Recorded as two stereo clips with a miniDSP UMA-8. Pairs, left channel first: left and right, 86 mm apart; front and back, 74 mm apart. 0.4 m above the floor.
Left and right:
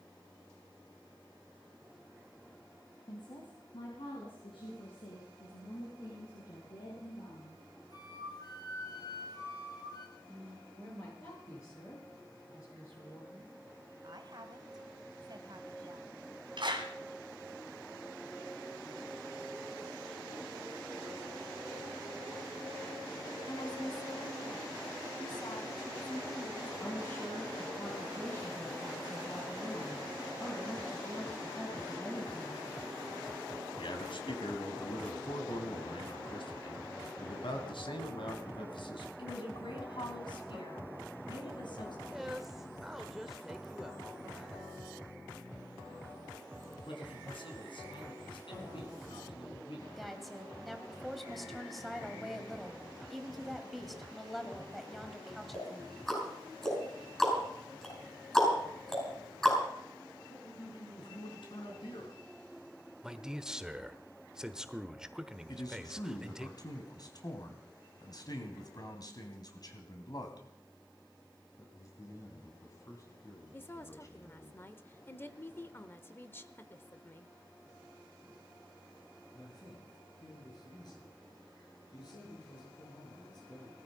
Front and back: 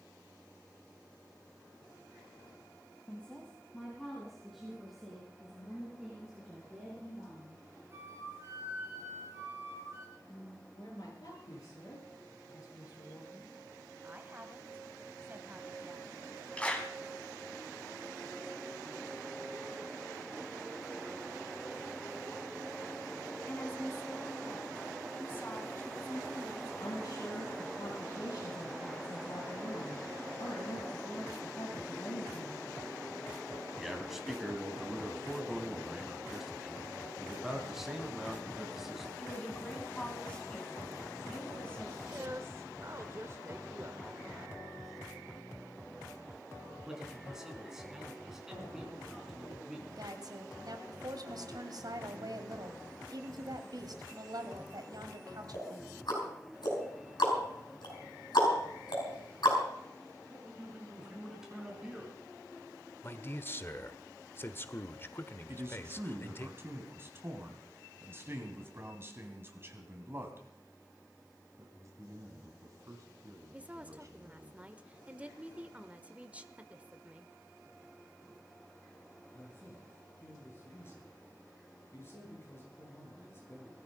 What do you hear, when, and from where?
3.1 s a woman speaking: 70° left, 2 m; by 7.6 s 100° left, 8 m
7.9 s a flute: 130° left, 5 m
10.2 s a woman speaking: 40° left, 8.5 m
14.0 s a woman speaking: 120° right, 2.0 m
16.6 s a clap: 70° right, 2 m
23.5 s a woman speaking: 65° left, 3 m
26.8 s a woman speaking: 25° left, 3.5 m
33.8 s a man speaking: 95° left, 2.5 m
39.2 s a woman speaking: 75° left, 3.5 m
42.1 s a woman speaking: 170° right, 1.1 m
46.8 s a man speaking: 100° left, 4 m
49.9 s a woman speaking: straight behind, 2 m
55.5 s ticking: 5° left, 5.5 m
60.3 s a man speaking: 100° left, 4.5 m
63.0 s a man speaking: 15° right, 1.0 m
65.5 s a man speaking: 125° left, 3 m
71.6 s a man speaking: 140° left, 3.5 m
73.5 s a woman speaking: 130° left, 1.0 m
79.3 s a man speaking: 55° left, 8 m